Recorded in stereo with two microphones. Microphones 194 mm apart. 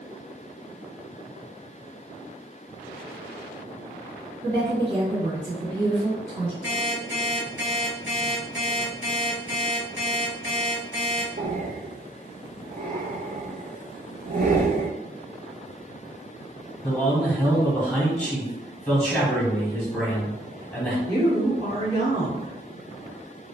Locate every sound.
4.4 s a woman speaking: 25° right (ahead or behind), 1.1 m
6.6 s an alarm clock: 35° right (ahead or behind), 1.2 m
11.4 s breathing: 45° right (ahead or behind), 0.5 m
16.8 s a man speaking: 10° left (ahead or behind), 1.1 m
21.1 s a woman speaking: 30° right (ahead or behind), 1.3 m